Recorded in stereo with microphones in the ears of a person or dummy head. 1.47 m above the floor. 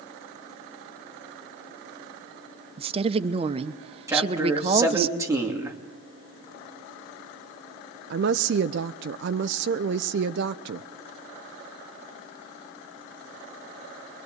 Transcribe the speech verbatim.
Instead of ignoring, Chapter she would recall seventeen. The... I must see a doctor. I must certainly see a doctor.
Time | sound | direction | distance
2.8 | a woman speaking | 30° right (ahead or behind) | 1.1 m
4.1 | a man speaking | 15° right (ahead or behind) | 3 m
8.1 | a woman speaking | 60° right (ahead or behind) | 0.7 m